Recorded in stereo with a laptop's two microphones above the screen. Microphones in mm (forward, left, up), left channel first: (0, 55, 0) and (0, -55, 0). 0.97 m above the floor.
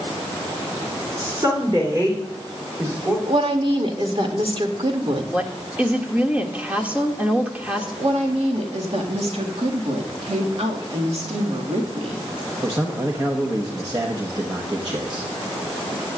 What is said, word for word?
Someday. What I mean is that Mister Goodwood... What? Is it really a castle? An old castle? What I mean is that Mister Goodwood came up in the steamer with me. For some unaccountable reason, the savages did not get chased.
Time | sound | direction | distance
1.2 | a woman speaking | 35° right (ahead or behind) | 3.5 m
3.3 | a woman speaking | 55° right (ahead or behind) | 2 m
5.3 | a woman speaking | 15° right (ahead or behind) | 1.9 m
8.0 | a woman speaking | 70° right (ahead or behind) | 1.8 m
12.6 | a man speaking | 35° right (ahead or behind) | 1.0 m